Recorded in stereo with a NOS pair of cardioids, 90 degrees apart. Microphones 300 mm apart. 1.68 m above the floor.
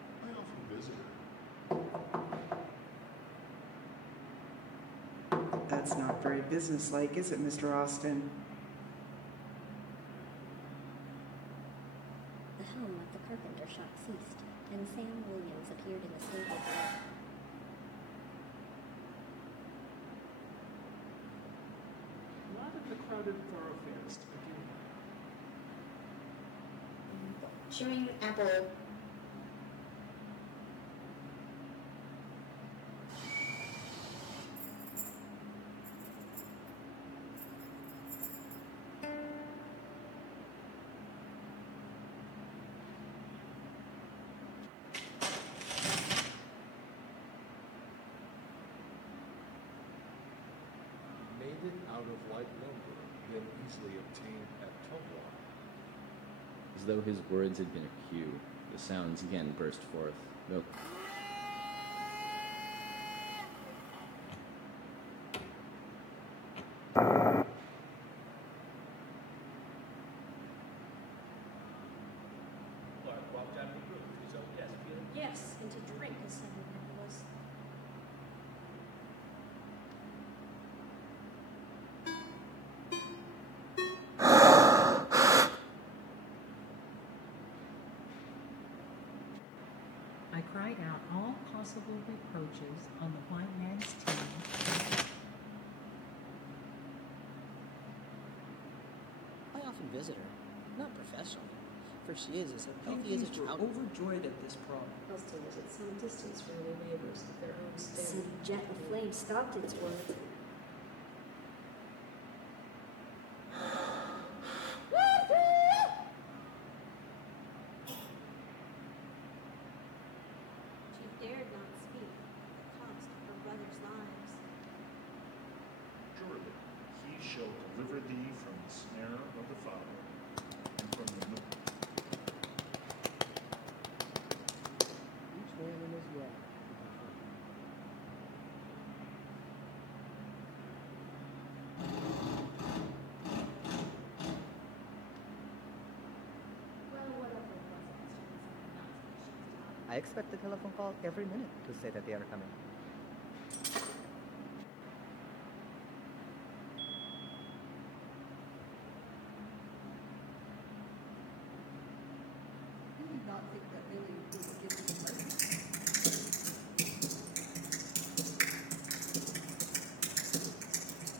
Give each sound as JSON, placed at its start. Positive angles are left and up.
{"t": 0.2, "sound": "a man speaking", "azimuth_deg": 45, "distance_m": 2.5}
{"t": 1.7, "sound": "knocking", "azimuth_deg": 0, "distance_m": 2.5}
{"t": 5.7, "sound": "a woman speaking", "azimuth_deg": -40, "distance_m": 3.5}
{"t": 12.6, "sound": "a woman speaking", "azimuth_deg": -25, "distance_m": 2.5}
{"t": 16.2, "sound": "dishes clattering", "azimuth_deg": -50, "distance_m": 6.5}
{"t": 22.5, "sound": "a woman speaking", "azimuth_deg": -40, "distance_m": 4.5}
{"t": 27.1, "sound": "chewing", "azimuth_deg": 40, "distance_m": 0.6}
{"t": 33.1, "sound": "a bird", "azimuth_deg": -65, "distance_m": 7.5}
{"t": 34.6, "sound": "keys jangling", "azimuth_deg": -50, "distance_m": 6.5}
{"t": 39.0, "sound": "a guitar", "azimuth_deg": 25, "distance_m": 0.8}
{"t": 44.9, "sound": "crumpling", "azimuth_deg": -25, "distance_m": 3.0}
{"t": 51.2, "sound": "a man speaking", "azimuth_deg": -35, "distance_m": 2.0}
{"t": 56.8, "sound": "a man speaking", "azimuth_deg": -40, "distance_m": 0.6}
{"t": 60.7, "sound": "a blender", "azimuth_deg": -5, "distance_m": 3.0}
{"t": 64.2, "sound": "a cupboard door", "azimuth_deg": 20, "distance_m": 1.0}
{"t": 67.0, "sound": "boiling", "azimuth_deg": 10, "distance_m": 0.6}
{"t": 73.0, "sound": "a man speaking", "azimuth_deg": -50, "distance_m": 8.0}
{"t": 75.1, "sound": "a woman speaking", "azimuth_deg": -40, "distance_m": 4.5}
{"t": 82.1, "sound": "a ringtone", "azimuth_deg": 40, "distance_m": 3.0}
{"t": 84.2, "sound": "breathing", "azimuth_deg": -10, "distance_m": 0.5}
{"t": 90.3, "sound": "a woman speaking", "azimuth_deg": 40, "distance_m": 1.1}
{"t": 93.8, "sound": "crumpling", "azimuth_deg": 5, "distance_m": 1.4}
{"t": 99.5, "sound": "a man speaking", "azimuth_deg": -15, "distance_m": 0.5}
{"t": 102.7, "sound": "a woman speaking", "azimuth_deg": 65, "distance_m": 1.9}
{"t": 105.1, "sound": "a woman speaking", "azimuth_deg": -35, "distance_m": 3.0}
{"t": 108.0, "sound": "a woman speaking", "azimuth_deg": -45, "distance_m": 4.5}
{"t": 109.6, "sound": "a zipper", "azimuth_deg": -65, "distance_m": 8.0}
{"t": 113.5, "sound": "breathing", "azimuth_deg": -40, "distance_m": 3.0}
{"t": 114.9, "sound": "a scream", "azimuth_deg": 65, "distance_m": 0.5}
{"t": 117.9, "sound": "a clunk", "azimuth_deg": -15, "distance_m": 2.0}
{"t": 120.9, "sound": "a woman speaking", "azimuth_deg": -55, "distance_m": 3.0}
{"t": 126.2, "sound": "a man speaking", "azimuth_deg": -70, "distance_m": 3.0}
{"t": 130.4, "sound": "a clap", "azimuth_deg": 15, "distance_m": 0.7}
{"t": 135.3, "sound": "a man speaking", "azimuth_deg": -5, "distance_m": 0.7}
{"t": 141.8, "sound": "a drill", "azimuth_deg": 70, "distance_m": 3.5}
{"t": 146.9, "sound": "a woman speaking", "azimuth_deg": -60, "distance_m": 5.5}
{"t": 149.9, "sound": "a man speaking", "azimuth_deg": -5, "distance_m": 0.6}
{"t": 153.5, "sound": "breaking glass", "azimuth_deg": -50, "distance_m": 7.5}
{"t": 156.8, "sound": "a chime", "azimuth_deg": -45, "distance_m": 8.5}
{"t": 163.0, "sound": "a woman speaking", "azimuth_deg": -40, "distance_m": 5.0}
{"t": 164.3, "sound": "typing on a keyboard", "azimuth_deg": -50, "distance_m": 4.0}